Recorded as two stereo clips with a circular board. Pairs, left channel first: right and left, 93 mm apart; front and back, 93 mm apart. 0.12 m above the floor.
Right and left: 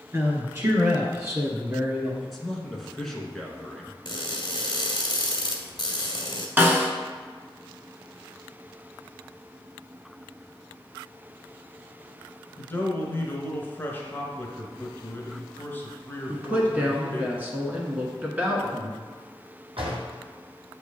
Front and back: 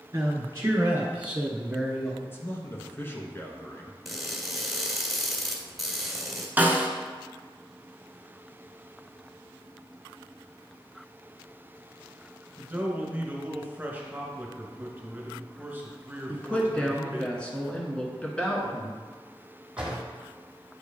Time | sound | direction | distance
0.1 | a man speaking | 135° left | 1.9 m
2.2 | a man speaking | 5° right | 1.1 m
4.0 | crushing | 95° right | 1.3 m
6.6 | a snare drum | 130° left | 0.9 m
12.6 | a man speaking | 130° right | 1.3 m
16.3 | a woman speaking | 60° left | 1.2 m
19.8 | a drawer | 100° left | 1.8 m